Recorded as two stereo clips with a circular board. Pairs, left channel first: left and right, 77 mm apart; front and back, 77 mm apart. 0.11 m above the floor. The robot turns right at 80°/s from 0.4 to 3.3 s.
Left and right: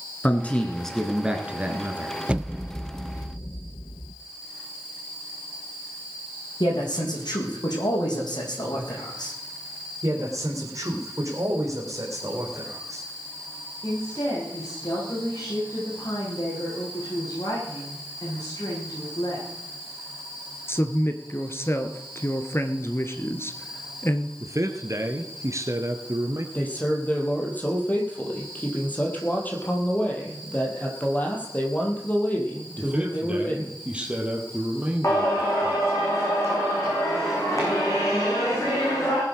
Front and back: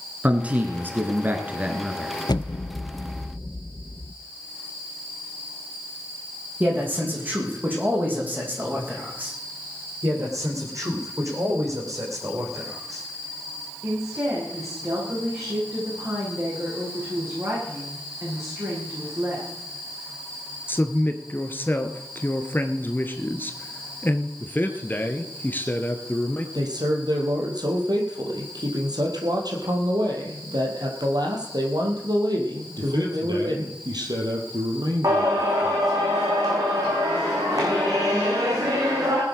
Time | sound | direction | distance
0.2 | a man speaking | 130° left | 1.8 m
2.3 | an explosion | 15° right | 0.7 m
6.6 | a man speaking | 115° left | 5.5 m
10.0 | a man speaking | 135° right | 4.5 m
13.8 | a woman speaking | 130° left | 7.5 m
20.7 | a woman speaking | 50° left | 1.4 m
24.4 | a man speaking | 60° right | 1.7 m
26.6 | a man speaking | 160° left | 3.5 m
32.8 | a man speaking | 165° right | 3 m
35.0 | singing | 140° left | 5.5 m